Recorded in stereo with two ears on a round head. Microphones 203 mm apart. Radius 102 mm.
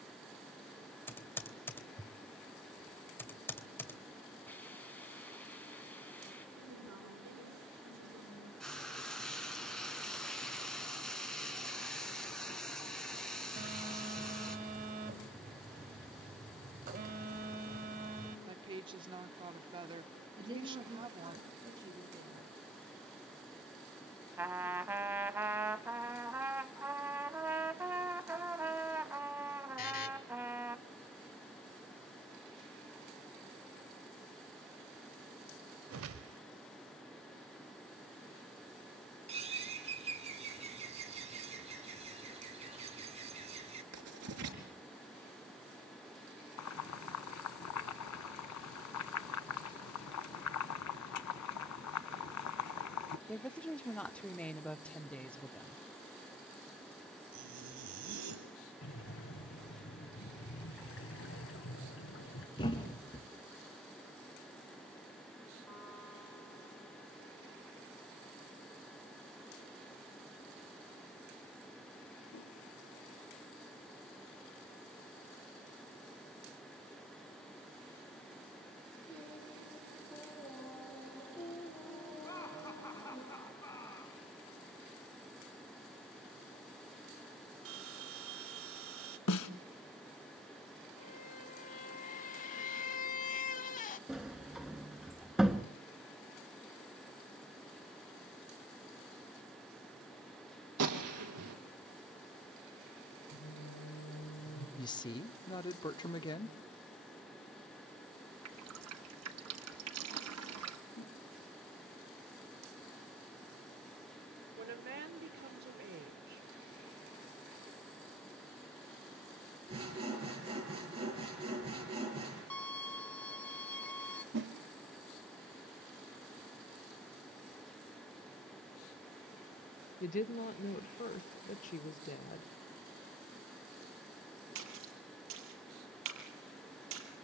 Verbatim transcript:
My page has not caught a feather. I think you should have one. Their visitors were not to remain above ten days with them. You see? Nodded Bertram again. When a man becomes of age, he did not know at first that she was dead.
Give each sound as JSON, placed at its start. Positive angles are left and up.
{"t": 1.1, "sound": "typing on a keyboard", "side_deg": 10, "distance_m": 2.5}
{"t": 4.5, "sound": "a hiss", "side_deg": 10, "distance_m": 4.0}
{"t": 6.5, "sound": "a woman speaking", "side_deg": -80, "distance_m": 7.5}
{"t": 8.6, "sound": "frying", "side_deg": 5, "distance_m": 5.5}
{"t": 13.6, "sound": "a phone buzzing", "side_deg": -40, "distance_m": 2.0}
{"t": 18.5, "sound": "a woman speaking", "side_deg": -20, "distance_m": 0.8}
{"t": 20.4, "sound": "a woman speaking", "side_deg": -20, "distance_m": 6.0}
{"t": 24.4, "sound": "a trumpet", "side_deg": -10, "distance_m": 0.9}
{"t": 29.8, "sound": "a buzzer", "side_deg": 40, "distance_m": 4.0}
{"t": 35.9, "sound": "a whoosh", "side_deg": -65, "distance_m": 0.5}
{"t": 39.3, "sound": "a bird", "side_deg": -30, "distance_m": 2.0}
{"t": 43.9, "sound": "writing", "side_deg": -80, "distance_m": 5.0}
{"t": 46.6, "sound": "boiling", "side_deg": 80, "distance_m": 1.0}
{"t": 53.3, "sound": "a woman speaking", "side_deg": 5, "distance_m": 0.7}
{"t": 57.3, "sound": "a zipper", "side_deg": -80, "distance_m": 6.0}
{"t": 58.8, "sound": "breathing", "side_deg": 60, "distance_m": 2.5}
{"t": 62.6, "sound": "a thud", "side_deg": 25, "distance_m": 2.5}
{"t": 65.7, "sound": "a guitar", "side_deg": 10, "distance_m": 8.5}
{"t": 72.3, "sound": "a whoosh", "side_deg": 40, "distance_m": 1.8}
{"t": 79.1, "sound": "singing", "side_deg": 5, "distance_m": 9.0}
{"t": 82.2, "sound": "laughter", "side_deg": 15, "distance_m": 4.5}
{"t": 87.7, "sound": "a bell", "side_deg": -65, "distance_m": 2.5}
{"t": 89.3, "sound": "a snare drum", "side_deg": 80, "distance_m": 1.4}
{"t": 91.0, "sound": "a squeak", "side_deg": 35, "distance_m": 0.6}
{"t": 94.1, "sound": "a sliding door", "side_deg": -5, "distance_m": 0.8}
{"t": 100.8, "sound": "a gunshot", "side_deg": -75, "distance_m": 3.0}
{"t": 103.3, "sound": "singing", "side_deg": 80, "distance_m": 4.0}
{"t": 104.8, "sound": "a woman speaking", "side_deg": 20, "distance_m": 0.7}
{"t": 108.5, "sound": "dripping", "side_deg": -70, "distance_m": 1.4}
{"t": 111.0, "sound": "a whoosh", "side_deg": 30, "distance_m": 4.0}
{"t": 114.6, "sound": "a woman speaking", "side_deg": -45, "distance_m": 1.8}
{"t": 119.7, "sound": "sawing", "side_deg": -25, "distance_m": 7.0}
{"t": 122.5, "sound": "a violin", "side_deg": 5, "distance_m": 0.8}
{"t": 124.3, "sound": "a whoosh", "side_deg": -50, "distance_m": 0.9}
{"t": 130.0, "sound": "a woman speaking", "side_deg": 35, "distance_m": 1.0}
{"t": 134.6, "sound": "a splash", "side_deg": -65, "distance_m": 4.5}